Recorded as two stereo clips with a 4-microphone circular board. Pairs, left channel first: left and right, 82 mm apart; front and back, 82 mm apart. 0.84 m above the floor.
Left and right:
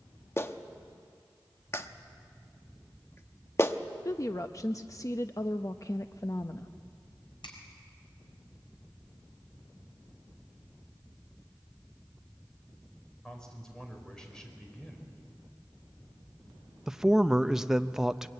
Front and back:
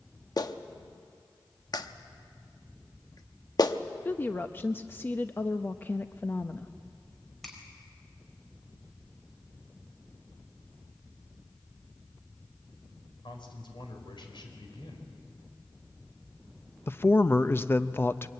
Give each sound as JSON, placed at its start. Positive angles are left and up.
{"t": 0.4, "sound": "a clap", "azimuth_deg": 35, "distance_m": 1.0}
{"t": 4.0, "sound": "a woman speaking", "azimuth_deg": 55, "distance_m": 0.6}
{"t": 7.4, "sound": "a finger snap", "azimuth_deg": 85, "distance_m": 4.5}
{"t": 13.2, "sound": "a man speaking", "azimuth_deg": 10, "distance_m": 4.5}
{"t": 16.9, "sound": "a man speaking", "azimuth_deg": -15, "distance_m": 0.6}